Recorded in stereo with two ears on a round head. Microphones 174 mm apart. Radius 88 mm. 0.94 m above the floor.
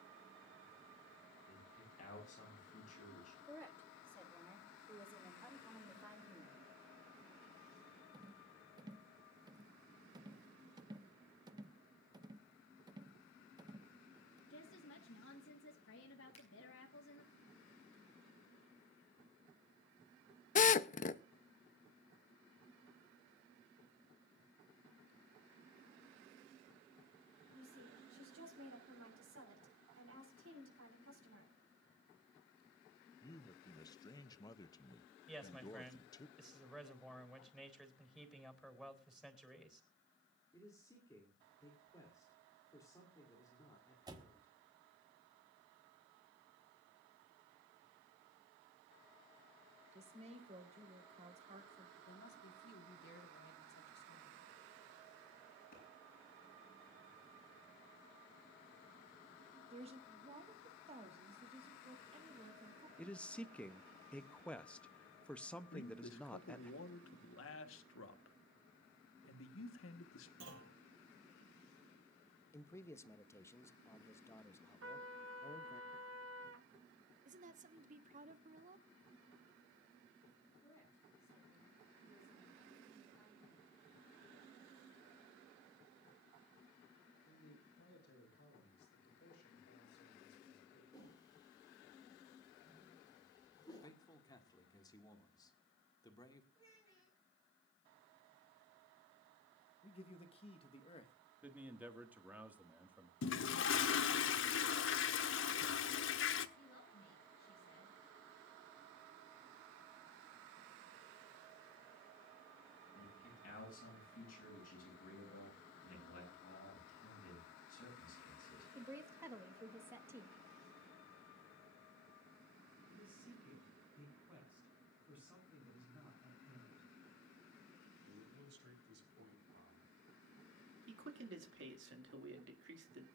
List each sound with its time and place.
1.5 s a man speaking: 40° left (ahead or behind), 7.5 m
3.4 s a woman speaking: 15° right (ahead or behind), 3.5 m
8.1 s a rattle: 20° right (ahead or behind), 0.7 m
14.5 s a woman speaking: 70° left (ahead or behind), 1.7 m
16.3 s a finger snap: 35° left (ahead or behind), 5.5 m
20.6 s a drill: 40° left (ahead or behind), 0.6 m
27.5 s a woman speaking: 75° right (ahead or behind), 6.5 m
33.2 s a man speaking: 20° left (ahead or behind), 0.5 m
35.3 s a man speaking: 5° right (ahead or behind), 3.5 m
40.5 s a man speaking: 15° left (ahead or behind), 3 m
44.1 s a door slam: 20° right (ahead or behind), 1.4 m
49.9 s a woman speaking: 35° right (ahead or behind), 3.5 m
52.0 s a woman speaking: 55° left (ahead or behind), 1.7 m
55.7 s a clap: 45° left (ahead or behind), 8.5 m
59.7 s a woman speaking: 30° right (ahead or behind), 1.5 m
63.0 s a man speaking: 5° left (ahead or behind), 0.6 m
65.7 s a man speaking: 75° left (ahead or behind), 1.3 m
70.4 s a clunk: 65° right (ahead or behind), 6.5 m
72.5 s a man speaking: 15° left (ahead or behind), 0.8 m
74.8 s a trumpet: 70° right (ahead or behind), 1.6 m
77.2 s a woman speaking: 40° right (ahead or behind), 1.2 m
80.6 s a woman speaking: 15° left (ahead or behind), 8 m
87.2 s a man speaking: 55° left (ahead or behind), 4.5 m
90.9 s a whoosh: 20° left (ahead or behind), 3 m
93.8 s a man speaking: 20° left (ahead or behind), 1.9 m
96.5 s a child speaking: 20° left (ahead or behind), 9.5 m
99.8 s a man speaking: 30° left (ahead or behind), 1.2 m
101.4 s a man speaking: 10° right (ahead or behind), 1.8 m
103.2 s a toilet flushing: 65° left (ahead or behind), 0.9 m
106.6 s a woman speaking: 50° left (ahead or behind), 6 m
113.0 s a man speaking: 45° left (ahead or behind), 7.5 m
118.8 s a woman speaking: 15° right (ahead or behind), 1.2 m
122.9 s a man speaking: 10° right (ahead or behind), 7.5 m
128.0 s a man speaking: 55° right (ahead or behind), 4.5 m
130.9 s a man speaking: 65° right (ahead or behind), 2 m